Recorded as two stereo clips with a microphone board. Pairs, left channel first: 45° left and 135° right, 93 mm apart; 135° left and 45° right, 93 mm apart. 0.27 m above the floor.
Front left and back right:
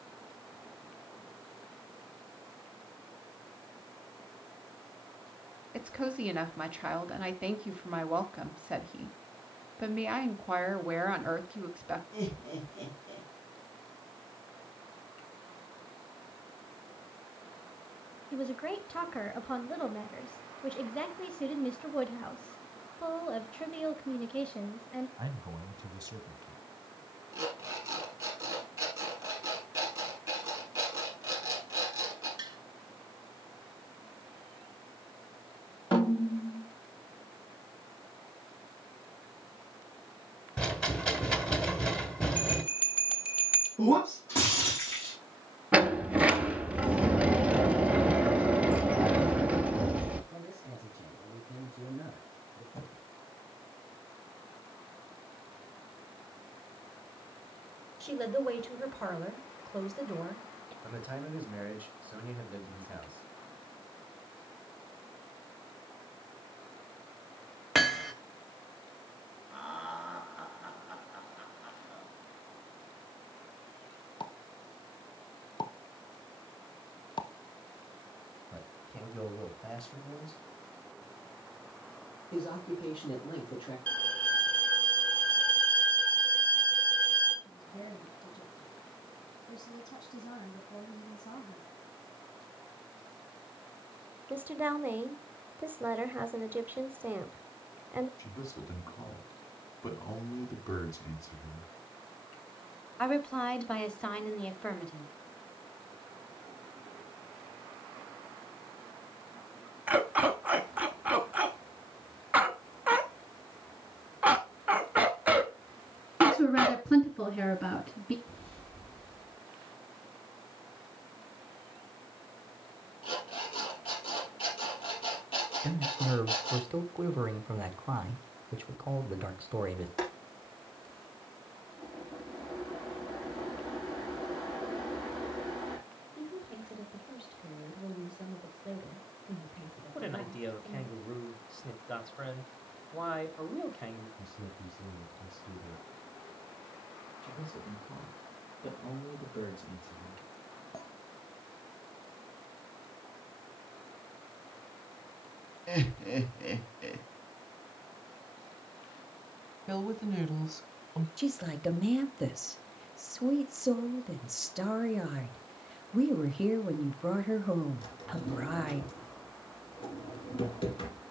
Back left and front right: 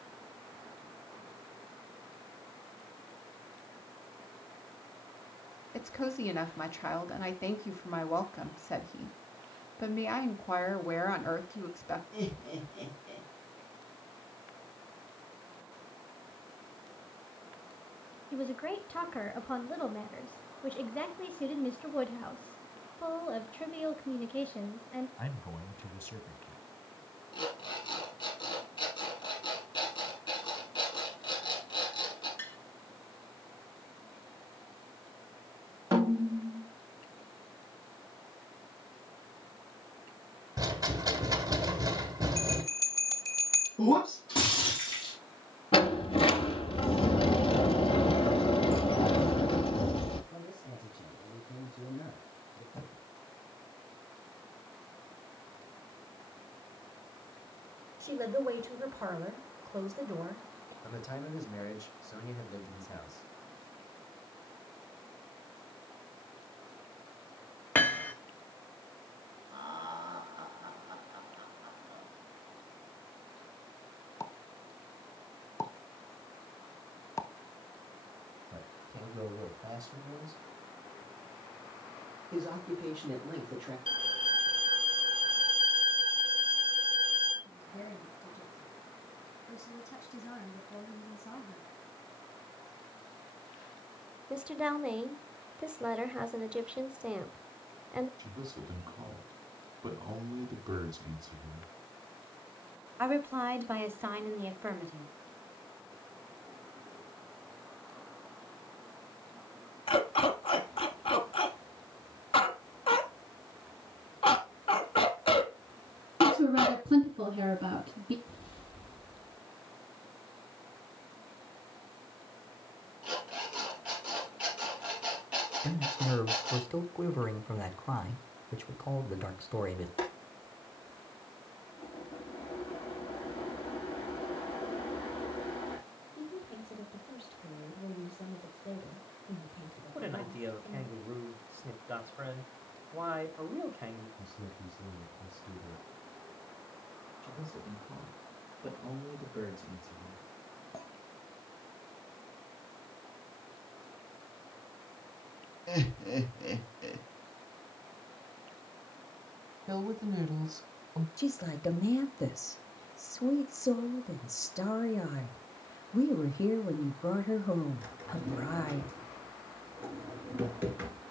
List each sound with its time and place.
5.7 s a woman speaking: 155° left, 1.0 m
12.1 s laughter: 100° left, 4 m
18.3 s a woman speaking: 95° left, 0.9 m
25.2 s a man speaking: 170° right, 1.4 m
27.3 s an alarm clock: 160° left, 4.5 m
32.4 s tapping: 170° right, 1.5 m
35.9 s a snare drum: 15° left, 4.5 m
40.6 s a rattle: 30° right, 1.7 m
42.4 s a bell: 155° left, 1.4 m
43.8 s breaking glass: 110° left, 5.5 m
45.7 s a sliding door: 150° left, 0.9 m
50.3 s a man speaking: 160° left, 4.5 m
52.7 s a whoosh: 85° left, 1.8 m
58.0 s a woman speaking: 40° right, 1.4 m
60.8 s a man speaking: 160° left, 1.7 m
67.8 s hammering: 140° left, 1.1 m
69.5 s laughter: 50° right, 1.9 m
74.2 s a pop: 80° left, 0.8 m
78.5 s a man speaking: 35° right, 2.0 m
82.3 s a man speaking: 25° left, 4 m
83.9 s a violin: 30° right, 1.2 m
87.5 s a woman speaking: 80° left, 2.5 m
94.3 s a woman speaking: 105° right, 0.9 m
98.2 s a man speaking: 5° right, 2.5 m
103.0 s a woman speaking: 15° right, 1.1 m
109.9 s a dog barking: 150° left, 0.9 m
116.2 s a woman speaking: 30° right, 3.5 m
118.2 s an explosion: 120° left, 6.5 m
123.0 s an alarm clock: 30° left, 4.5 m
125.6 s a man speaking: 170° left, 1.2 m
130.0 s boiling: 130° left, 5.5 m
136.2 s a woman speaking: 145° left, 4 m
139.9 s a man speaking: 20° right, 1.2 m
144.2 s a man speaking: 135° left, 6 m
147.2 s a man speaking: 50° left, 4.5 m
150.7 s a clink: 85° left, 1.9 m
155.7 s laughter: 115° left, 1.6 m
159.7 s a woman speaking: 50° right, 1.4 m
161.2 s a woman speaking: 140° left, 1.0 m
167.8 s a drawer: 25° left, 2.5 m